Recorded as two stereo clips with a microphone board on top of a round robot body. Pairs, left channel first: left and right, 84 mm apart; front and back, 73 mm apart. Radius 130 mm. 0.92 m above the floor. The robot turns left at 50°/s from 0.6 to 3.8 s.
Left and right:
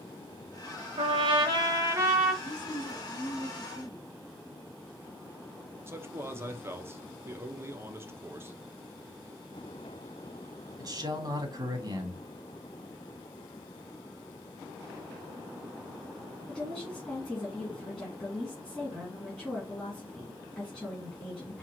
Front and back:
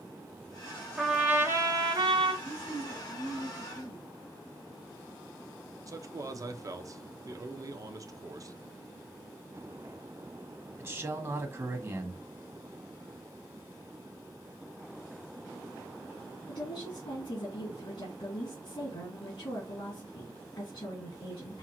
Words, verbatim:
Such was, I felt, the only honest course. It shall not occur again. The delicious fancies of youth reject the least savor of a mature philosophy, as chilling with age and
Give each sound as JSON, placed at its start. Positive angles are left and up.
{"t": 1.0, "sound": "a trumpet", "azimuth_deg": -100, "distance_m": 1.0}
{"t": 2.4, "sound": "a woman speaking", "azimuth_deg": 115, "distance_m": 2.5}
{"t": 5.9, "sound": "a man speaking", "azimuth_deg": -145, "distance_m": 1.0}
{"t": 10.8, "sound": "a man speaking", "azimuth_deg": -130, "distance_m": 1.5}
{"t": 16.5, "sound": "a woman speaking", "azimuth_deg": 10, "distance_m": 2.5}